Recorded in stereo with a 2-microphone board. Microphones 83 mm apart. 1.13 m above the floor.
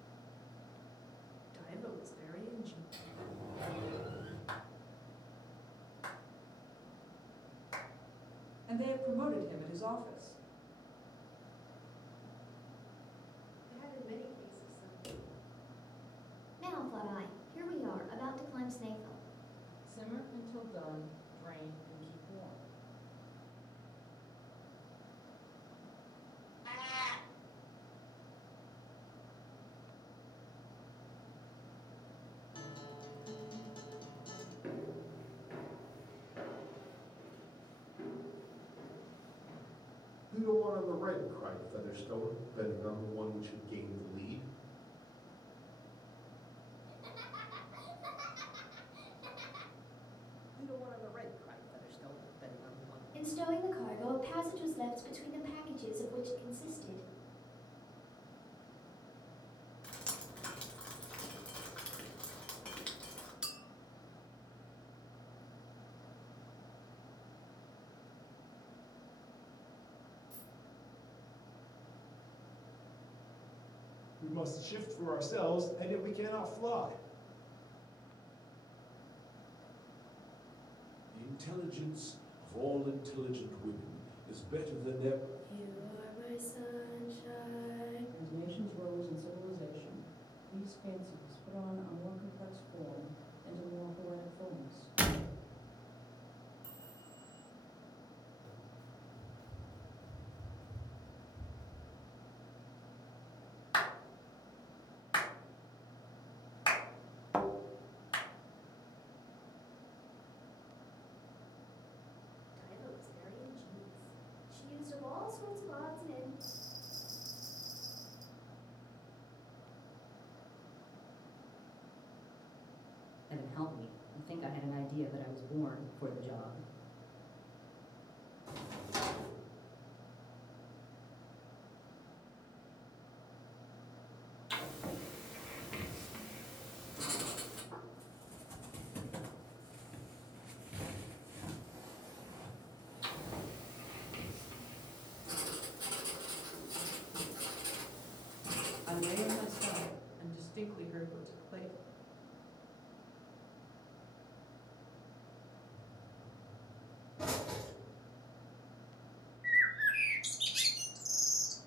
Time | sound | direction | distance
1.5 | a woman speaking | centre (ahead or behind) | 0.9 m
2.9 | a sliding door | 65° right (ahead or behind) | 1.6 m
4.5 | a clap | 50° left (ahead or behind) | 1.5 m
8.7 | a woman speaking | 85° right | 1.2 m
13.7 | a woman speaking | 60° left (ahead or behind) | 1.1 m
15.0 | a drawer | centre (ahead or behind) | 0.7 m
16.6 | a woman speaking | 5° left (ahead or behind) | 0.9 m
19.9 | a woman speaking | 45° left (ahead or behind) | 1.1 m
26.6 | a cat meowing | 50° left (ahead or behind) | 0.7 m
32.5 | a guitar | 70° left (ahead or behind) | 0.6 m
34.6 | footsteps | 20° right (ahead or behind) | 1.1 m
40.3 | a man speaking | 55° right (ahead or behind) | 1.4 m
46.9 | laughter | 50° right (ahead or behind) | 1.2 m
50.6 | a man speaking | 5° right (ahead or behind) | 0.6 m
53.1 | a woman speaking | 15° left (ahead or behind) | 1.7 m
59.8 | dripping | 15° left (ahead or behind) | 1.1 m
63.4 | a clink | 10° right (ahead or behind) | 0.7 m
70.3 | a dropped coin | 40° left (ahead or behind) | 1.8 m
74.2 | a man speaking | 40° left (ahead or behind) | 0.6 m
81.1 | a man speaking | 75° right (ahead or behind) | 1.3 m
85.2 | singing | 25° left (ahead or behind) | 0.9 m
88.1 | a woman speaking | 45° right (ahead or behind) | 1.8 m
95.0 | a door slam | 20° right (ahead or behind) | 0.5 m
96.6 | a chime | 65° left (ahead or behind) | 1.7 m
98.4 | running footsteps | 55° right (ahead or behind) | 1.9 m
103.7 | a clap | 65° left (ahead or behind) | 1.2 m
107.3 | a thud | 10° right (ahead or behind) | 0.6 m
112.6 | a woman speaking | centre (ahead or behind) | 2.0 m
116.4 | a bell | 50° right (ahead or behind) | 0.5 m
123.3 | a woman speaking | 70° left (ahead or behind) | 0.9 m
128.5 | a crack | 45° right (ahead or behind) | 1.4 m
134.5 | writing | centre (ahead or behind) | 1.1 m
137.7 | footsteps | 35° left (ahead or behind) | 1.9 m
143.0 | writing | 55° right (ahead or behind) | 1.3 m
148.9 | a woman speaking | 30° right (ahead or behind) | 1.0 m
155.7 | a pop | 5° left (ahead or behind) | 1.4 m
159.4 | a bird | centre (ahead or behind) | 0.6 m